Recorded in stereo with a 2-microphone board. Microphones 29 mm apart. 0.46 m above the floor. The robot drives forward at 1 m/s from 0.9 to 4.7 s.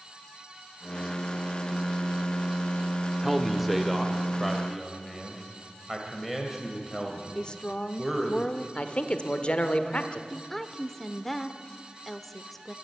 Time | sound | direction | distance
3.2 | a man speaking | 5° right (ahead or behind) | 0.9 m
7.3 | a woman speaking | 30° left (ahead or behind) | 0.8 m
8.8 | a man speaking | 40° left (ahead or behind) | 1.4 m
10.3 | a woman speaking | 5° left (ahead or behind) | 1.0 m